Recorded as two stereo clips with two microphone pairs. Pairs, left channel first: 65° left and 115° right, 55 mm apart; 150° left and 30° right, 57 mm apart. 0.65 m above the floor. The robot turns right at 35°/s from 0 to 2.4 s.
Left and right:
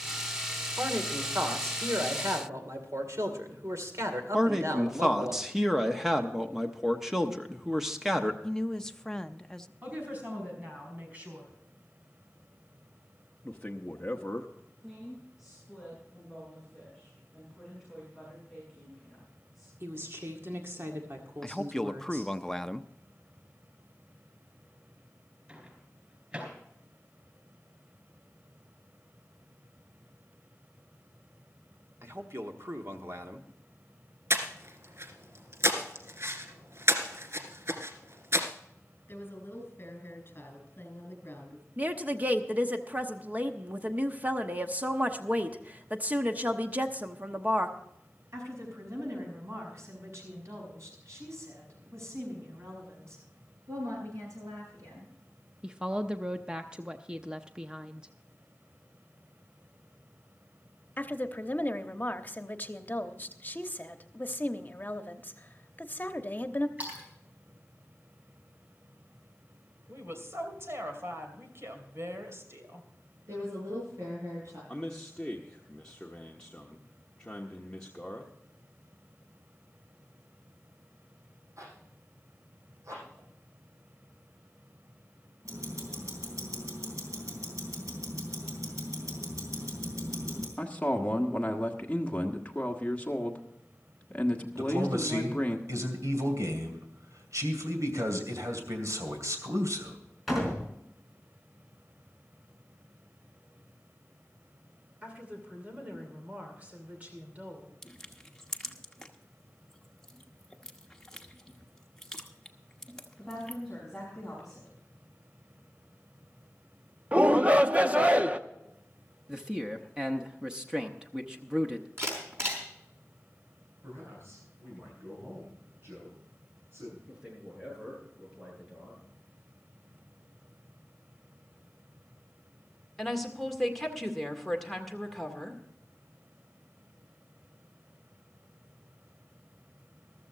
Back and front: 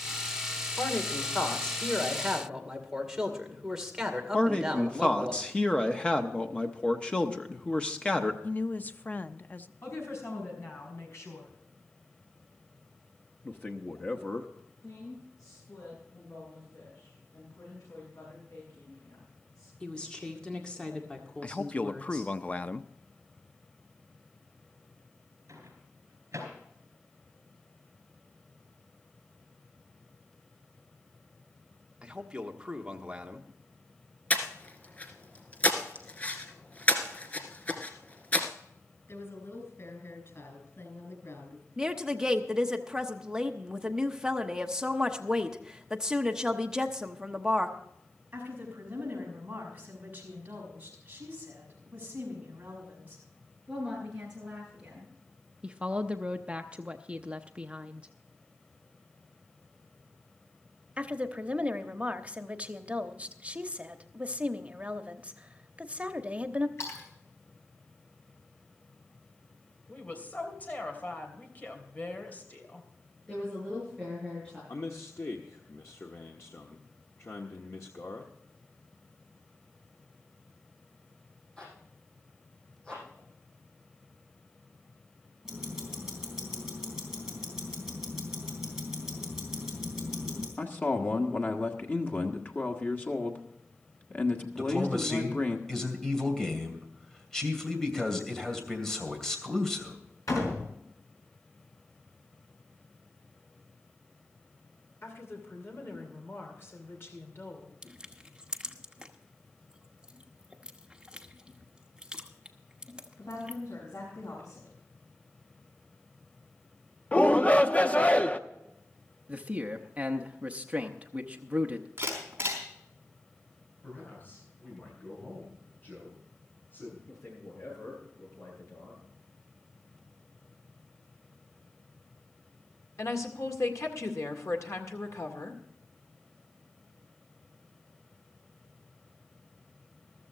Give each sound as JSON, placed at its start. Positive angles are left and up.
{"t": 0.8, "sound": "a man speaking", "azimuth_deg": -165, "distance_m": 2.0}
{"t": 4.3, "sound": "a man speaking", "azimuth_deg": 180, "distance_m": 0.9}
{"t": 8.4, "sound": "a woman speaking", "azimuth_deg": 135, "distance_m": 0.5}
{"t": 9.8, "sound": "a woman speaking", "azimuth_deg": -175, "distance_m": 5.0}
{"t": 13.4, "sound": "a man speaking", "azimuth_deg": 115, "distance_m": 0.8}
{"t": 14.8, "sound": "a woman speaking", "azimuth_deg": 160, "distance_m": 7.0}
{"t": 19.8, "sound": "a woman speaking", "azimuth_deg": -140, "distance_m": 1.9}
{"t": 21.4, "sound": "a man speaking", "azimuth_deg": 130, "distance_m": 0.5}
{"t": 25.5, "sound": "a microwave", "azimuth_deg": -50, "distance_m": 4.5}
{"t": 32.0, "sound": "a man speaking", "azimuth_deg": -100, "distance_m": 1.4}
{"t": 34.3, "sound": "breathing", "azimuth_deg": -150, "distance_m": 1.5}
{"t": 39.1, "sound": "a woman speaking", "azimuth_deg": 115, "distance_m": 4.5}
{"t": 41.8, "sound": "a woman speaking", "azimuth_deg": -95, "distance_m": 1.0}
{"t": 48.3, "sound": "a woman speaking", "azimuth_deg": -85, "distance_m": 5.5}
{"t": 53.7, "sound": "a woman speaking", "azimuth_deg": -110, "distance_m": 10.0}
{"t": 55.6, "sound": "a woman speaking", "azimuth_deg": -60, "distance_m": 0.6}
{"t": 61.0, "sound": "a woman speaking", "azimuth_deg": 25, "distance_m": 1.0}
{"t": 66.8, "sound": "a splash", "azimuth_deg": -175, "distance_m": 4.5}
{"t": 69.9, "sound": "a woman speaking", "azimuth_deg": -150, "distance_m": 2.5}
{"t": 73.3, "sound": "a woman speaking", "azimuth_deg": -135, "distance_m": 8.5}
{"t": 74.7, "sound": "a man speaking", "azimuth_deg": 135, "distance_m": 1.2}
{"t": 81.6, "sound": "a zipper", "azimuth_deg": -135, "distance_m": 4.5}
{"t": 85.5, "sound": "ticking", "azimuth_deg": -110, "distance_m": 3.5}
{"t": 90.6, "sound": "a man speaking", "azimuth_deg": 115, "distance_m": 1.4}
{"t": 94.6, "sound": "a man speaking", "azimuth_deg": -125, "distance_m": 2.5}
{"t": 100.3, "sound": "a door slam", "azimuth_deg": 160, "distance_m": 4.5}
{"t": 105.0, "sound": "a woman speaking", "azimuth_deg": -175, "distance_m": 2.5}
{"t": 107.8, "sound": "crushing", "azimuth_deg": 0, "distance_m": 1.1}
{"t": 113.2, "sound": "a woman speaking", "azimuth_deg": 155, "distance_m": 5.5}
{"t": 117.1, "sound": "a shout", "azimuth_deg": -155, "distance_m": 0.6}
{"t": 119.3, "sound": "a man speaking", "azimuth_deg": -55, "distance_m": 0.9}
{"t": 122.0, "sound": "a camera shutter", "azimuth_deg": -80, "distance_m": 4.5}
{"t": 123.8, "sound": "a man speaking", "azimuth_deg": -155, "distance_m": 8.5}
{"t": 127.1, "sound": "a man speaking", "azimuth_deg": 175, "distance_m": 9.0}
{"t": 133.0, "sound": "a woman speaking", "azimuth_deg": 150, "distance_m": 2.0}